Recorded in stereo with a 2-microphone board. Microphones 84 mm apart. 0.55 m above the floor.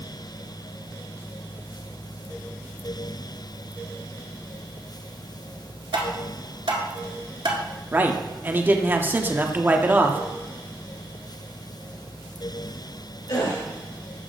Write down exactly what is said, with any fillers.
Right, and he didn't have sense enough to wipe it off.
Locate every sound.
5.9 s tapping: 70° right (ahead or behind), 1.4 m
7.9 s a man speaking: 25° right (ahead or behind), 0.6 m
13.3 s a gasp: 65° left (ahead or behind), 3 m